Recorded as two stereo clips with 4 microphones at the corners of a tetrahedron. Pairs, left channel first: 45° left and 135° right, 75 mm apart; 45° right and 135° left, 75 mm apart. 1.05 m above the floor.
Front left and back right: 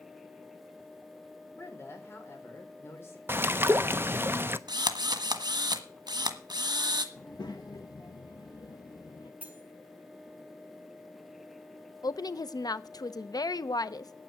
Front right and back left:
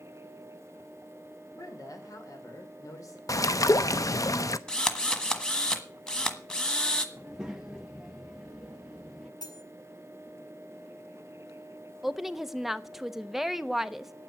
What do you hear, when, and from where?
1.5 s a woman speaking: 10° right, 3.5 m
3.3 s a bird: 80° right, 0.7 m
4.7 s a drill: 125° right, 1.4 m
7.2 s a child speaking: 50° left, 0.7 m
9.4 s cutlery clinking: 65° right, 1.6 m
12.0 s a woman speaking: 50° left, 0.7 m